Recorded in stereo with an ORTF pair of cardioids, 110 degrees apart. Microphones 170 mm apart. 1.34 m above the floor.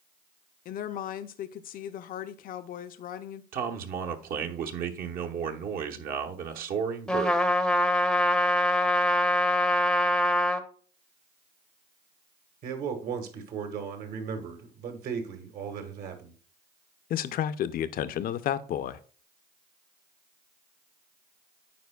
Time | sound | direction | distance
0.7 | a woman speaking | 60° left | 0.5 m
3.5 | a man speaking | 60° right | 1.1 m
7.1 | a trumpet | 5° left | 0.6 m
12.6 | a man speaking | 70° right | 1.6 m
17.1 | a man speaking | 60° left | 0.5 m